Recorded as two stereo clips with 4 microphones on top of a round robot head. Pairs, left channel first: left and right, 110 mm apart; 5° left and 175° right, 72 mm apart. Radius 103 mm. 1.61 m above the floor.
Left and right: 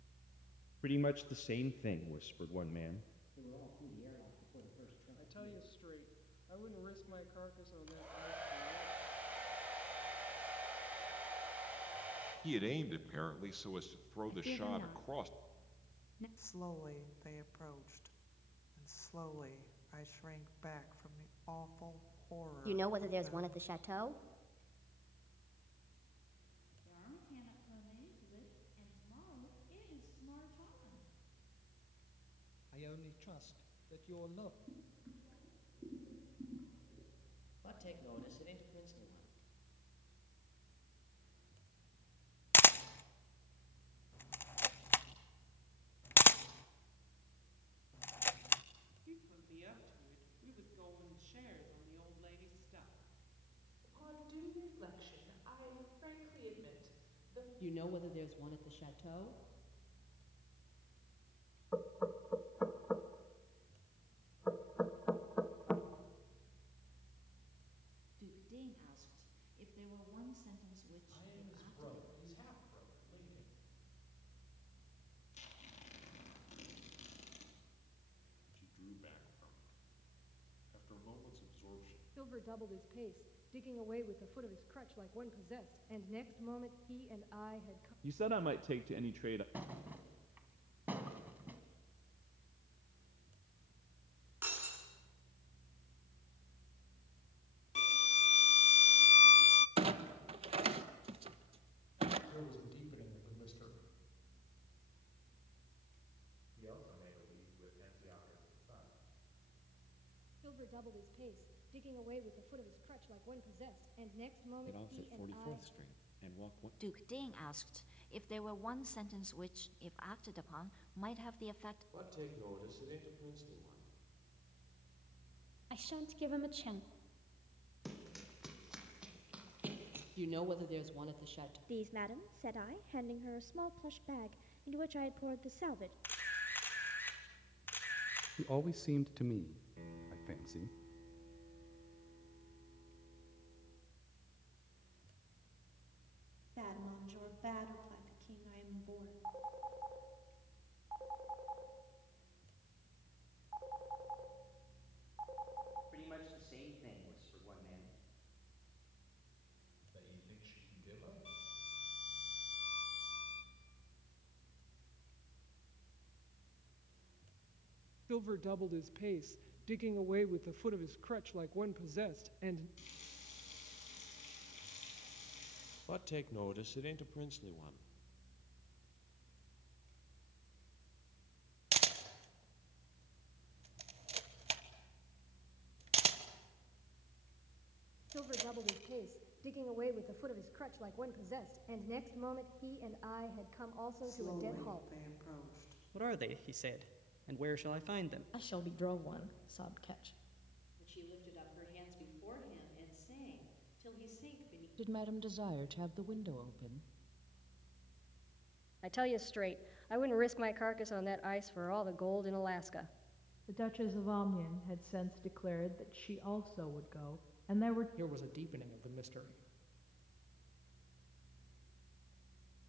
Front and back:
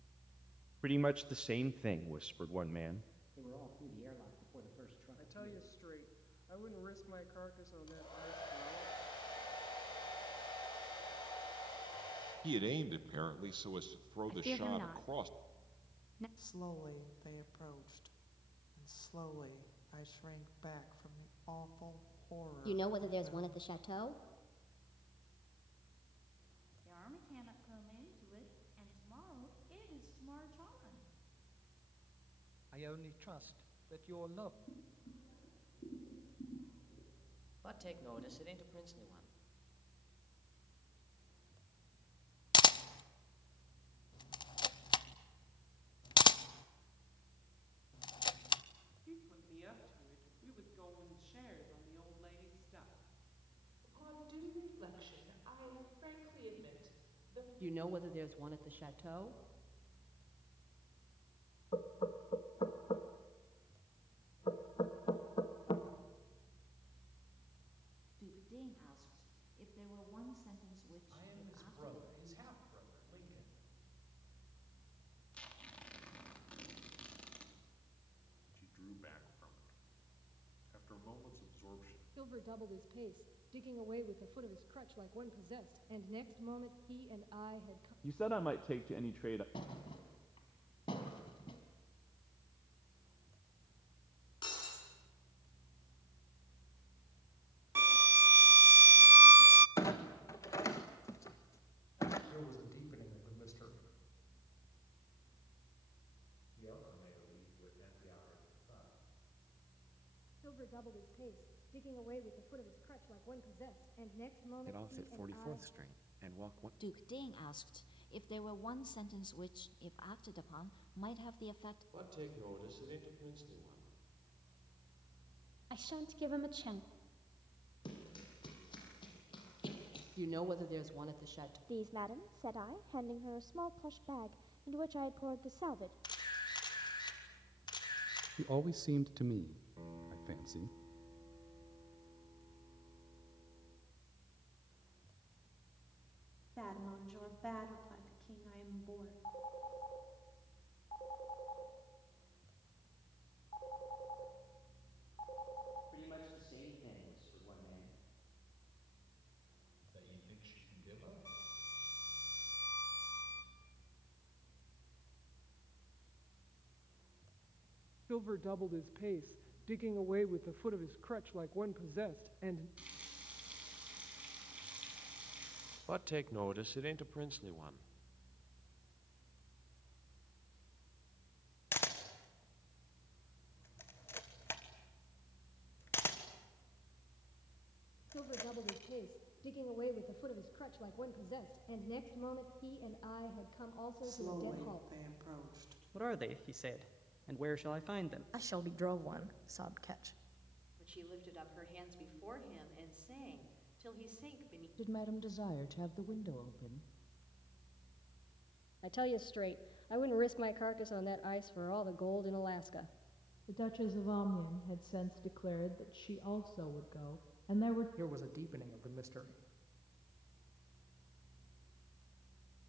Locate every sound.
0.8 s a man speaking: 105° left, 0.8 m
3.4 s a man speaking: 105° left, 3.5 m
5.2 s a woman speaking: 45° left, 2.5 m
7.9 s a hair dryer: 15° right, 8.5 m
12.4 s a man speaking: straight behind, 1.4 m
14.3 s a woman speaking: 90° left, 1.1 m
16.4 s a woman speaking: 20° left, 1.8 m
22.6 s a woman speaking: 20° right, 1.5 m
26.9 s a woman speaking: 105° left, 4 m
32.7 s a man speaking: 120° left, 1.6 m
34.7 s boiling: 10° right, 8 m
37.6 s a man speaking: 95° left, 4 m
42.5 s a camera shutter: 15° left, 0.6 m
49.1 s a woman speaking: 90° right, 5.5 m
53.8 s a woman speaking: 150° right, 7 m
57.6 s a woman speaking: 120° left, 1.9 m
61.7 s knocking: 5° left, 1.6 m
68.2 s a woman speaking: 85° right, 2.5 m
71.1 s a man speaking: 145° left, 8 m
75.3 s tearing paper: 80° left, 4.5 m
78.6 s a man speaking: 60° left, 4.5 m
82.2 s a woman speaking: 175° right, 1.8 m
88.0 s a man speaking: 75° right, 0.7 m
89.5 s a thud: 20° right, 2.5 m
94.4 s breaking glass: 20° right, 9 m
97.8 s a violin: 130° left, 0.6 m
99.8 s a clunk: 55° right, 1.4 m
102.3 s a man speaking: 50° left, 8 m
106.6 s a man speaking: 35° right, 6.5 m
110.4 s a woman speaking: 60° right, 2.5 m
114.7 s a man speaking: 130° left, 1.2 m
116.8 s a woman speaking: 10° left, 1.1 m
121.9 s a man speaking: 150° right, 5 m
125.7 s a woman speaking: 140° right, 1.3 m
127.8 s running footsteps: straight ahead, 5.5 m; by 130.1 s 25° right, 3 m
130.2 s a woman speaking: 135° right, 2 m
131.7 s a woman speaking: 115° right, 0.6 m
136.0 s a camera shutter: 15° left, 3.5 m
138.4 s a man speaking: 175° left, 0.6 m
139.8 s a piano: 120° right, 2.5 m
146.6 s a woman speaking: 80° right, 4.5 m
149.2 s a phone ringing: 30° right, 3.5 m
155.9 s a man speaking: 10° left, 5.5 m
159.9 s a man speaking: 150° right, 9 m
161.2 s a violin: 50° left, 1.6 m
168.1 s a woman speaking: 105° right, 0.5 m
172.8 s a running tap: 110° left, 9 m
175.9 s a man speaking: 115° left, 0.9 m
181.7 s a camera shutter: 60° right, 1.4 m
188.1 s a woman speaking: 25° right, 1.5 m
194.0 s a woman speaking: 155° left, 4 m
195.9 s a man speaking: 95° right, 1.1 m
198.3 s a woman speaking: 140° left, 1.5 m
200.8 s a woman speaking: 110° left, 6 m
204.8 s a woman speaking: 45° right, 1.1 m
208.8 s a woman speaking: straight ahead, 0.8 m
213.5 s a woman speaking: 10° left, 1.3 m
218.0 s a man speaking: 120° right, 2 m